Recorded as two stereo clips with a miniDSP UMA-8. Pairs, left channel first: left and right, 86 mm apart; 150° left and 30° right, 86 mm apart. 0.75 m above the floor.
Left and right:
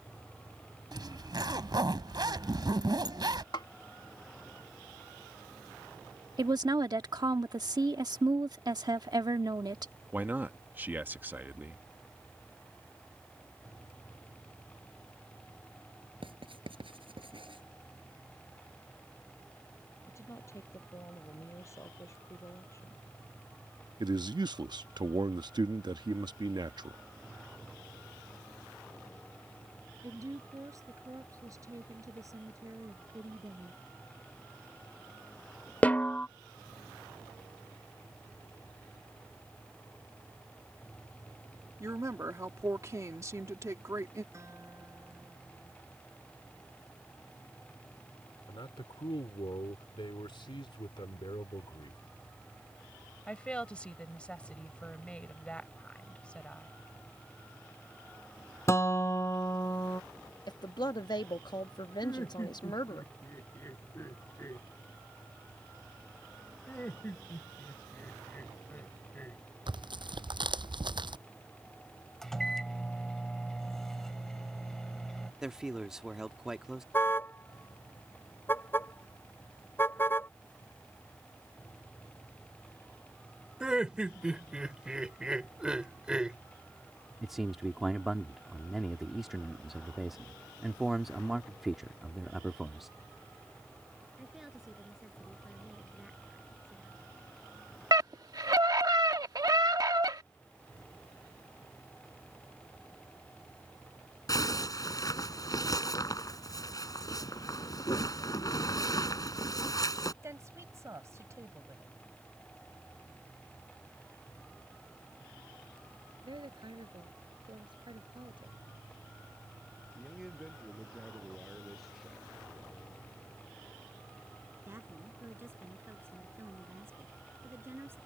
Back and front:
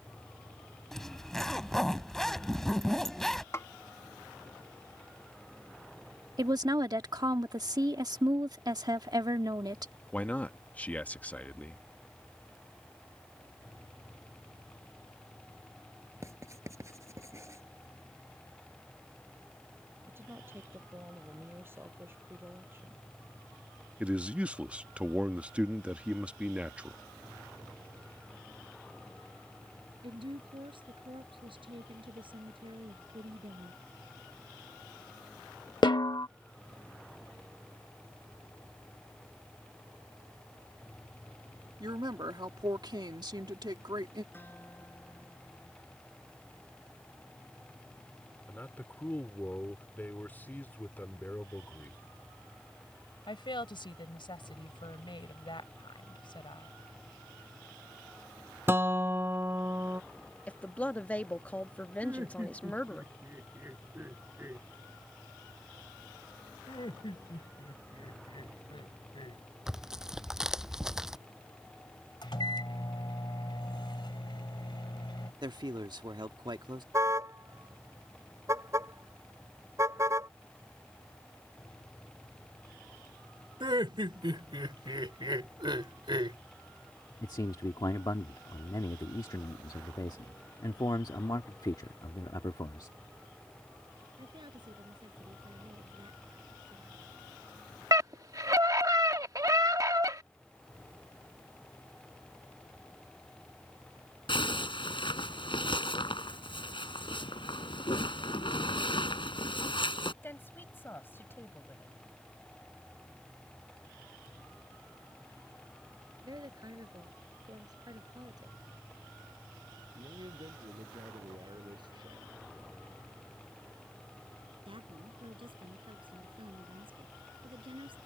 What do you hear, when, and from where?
0.9 s a zipper: 125° right
3.5 s a snare drum: 100° left
6.4 s a woman speaking: 60° right
10.1 s a man speaking: 145° right
16.2 s writing: 85° right
20.1 s a woman speaking: 35° left
24.0 s a man speaking: 105° right
30.0 s a woman speaking: 40° right
35.8 s a snare drum: 160° left
41.8 s a woman speaking: 45° right
44.3 s a guitar: 145° right
48.5 s a man speaking: 85° left
53.3 s a woman speaking: 165° left
58.7 s a guitar: 35° left
60.5 s a woman speaking: 80° left
62.0 s laughter: 35° left
66.7 s laughter: 160° left
69.7 s tearing paper: 115° right
72.2 s a microwave: 175° left
75.4 s a man speaking: 5° right
76.9 s a car horn: 25° left
83.6 s laughter: 10° right
87.2 s a man speaking: 175° right
94.2 s a woman speaking: 5° right
97.9 s a scream: 65° right
104.3 s a zipper: 135° left
110.2 s a woman speaking: 145° right
116.2 s a woman speaking: 70° right
120.0 s a man speaking: straight ahead
124.7 s a woman speaking: 25° right